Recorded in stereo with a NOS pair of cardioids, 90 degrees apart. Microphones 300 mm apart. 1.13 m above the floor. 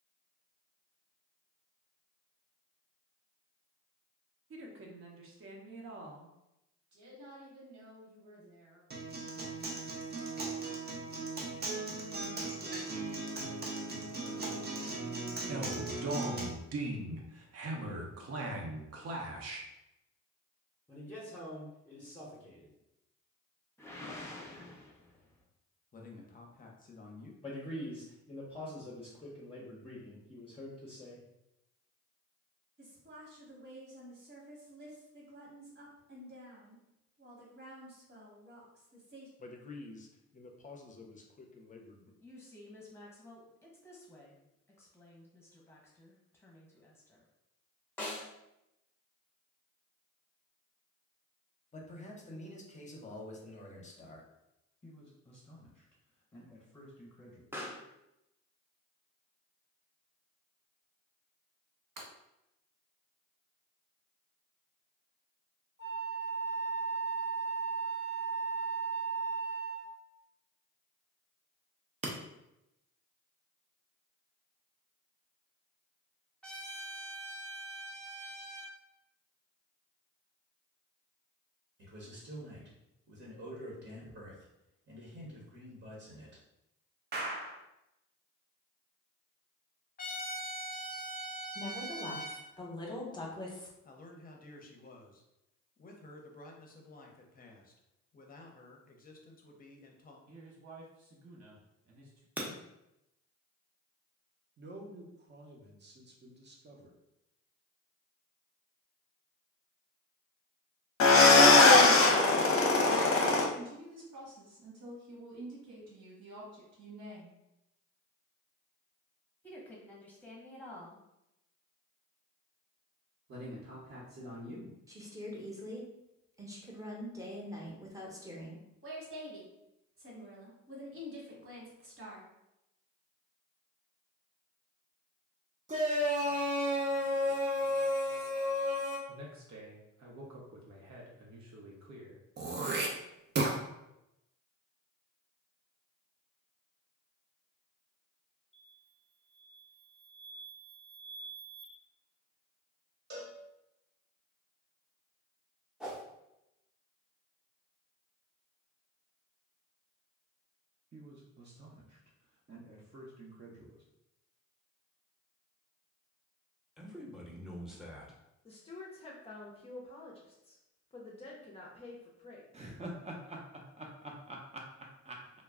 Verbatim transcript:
Peter couldn't understand me at all. Did not even know you were there. Hell, dong, ding, hammer, clang, clash. When he gets home, it is suffocated. Letting a top hat sit on you? By degrees, in the pauses of his quick and labored breathing, he was heard to say, "The splash of the waves on the surface lifts the gluttons up and down, while the groundswell rocks the sate." By degrees, in the pauses of his quick and labored breathing. "You see, Miss Maxwell, it's this way," explained Mister Baxter, turning to Esther. But perhaps the meanest case of all was the Northern Star. He was astonished, and at first incredulous. It was a still night, with an odor of damp earth and a hint of green buds in it. Nevertheless, the little Douglas... I learned how dear she was. With her, the brightness of life had passed. Without her, existence would be intolerable. Near his wife, Siguna, and his two... No new crime had since been discovered. Continue this process until he will indicate to you the object you name. Peter couldn't understand me at all. Letting a top hat sit on you? She steered easily, and she could run day and night without steering. "Where's Davy?" said Marilla, with an indifferent glance at the star. Next day, I woke up with my head unusually clear. He was astonished, and at first incredulous. Everybody knows that. The stewards have found few apologists, for the dead cannot pay for praise.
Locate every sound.
4.5 s a woman speaking: 45° right, 0.8 m
6.9 s a woman speaking: 70° right, 1.2 m
8.9 s a guitar: 35° right, 0.7 m
15.5 s a man speaking: 55° right, 0.7 m
20.9 s a man speaking: 5° left, 0.8 m
23.8 s a whoosh: 10° left, 0.5 m
25.9 s a man speaking: 30° left, 0.7 m
27.4 s a man speaking: 20° left, 0.7 m
32.8 s a woman speaking: 40° right, 1.1 m
39.4 s a man speaking: 25° left, 0.5 m
42.2 s a woman speaking: 10° left, 1.1 m
48.0 s a snare drum: 5° left, 0.9 m
51.7 s a man speaking: 25° left, 0.8 m
54.8 s a man speaking: 15° left, 1.1 m
57.5 s a pop: 5° right, 0.5 m
62.0 s breaking glass: 65° right, 1.3 m
65.8 s a flute: 20° right, 1.0 m
72.0 s breaking glass: 25° right, 0.5 m
76.4 s a trumpet: 5° left, 0.8 m
81.8 s a man speaking: 50° right, 1.0 m
87.1 s a clap: 35° right, 0.5 m
90.0 s a trumpet: 30° left, 0.8 m
91.5 s a woman speaking: 15° left, 0.9 m
93.8 s a man speaking: 30° left, 0.7 m
100.3 s a man speaking: 60° right, 1.3 m
102.4 s breaking glass: 5° right, 0.6 m
104.6 s a man speaking: 35° right, 0.8 m
111.0 s a drill: 50° left, 0.6 m
113.5 s a woman speaking: 60° right, 1.4 m
119.4 s a woman speaking: 5° left, 1.1 m
123.3 s a man speaking: 50° right, 0.9 m
124.9 s a woman speaking: 10° right, 0.8 m
128.8 s a woman speaking: 45° right, 1.2 m
135.7 s a shout: 25° right, 0.6 m
139.1 s a man speaking: 65° right, 0.7 m
142.4 s throat clearing: 35° right, 0.5 m
148.5 s an explosion: straight ahead, 0.7 m
153.1 s a cowbell: 50° right, 1.1 m
155.8 s a whoosh: straight ahead, 0.8 m
160.9 s a man speaking: 35° right, 0.7 m
166.8 s a man speaking: straight ahead, 0.8 m
168.4 s a woman speaking: 20° left, 0.6 m
172.5 s laughter: 20° right, 0.6 m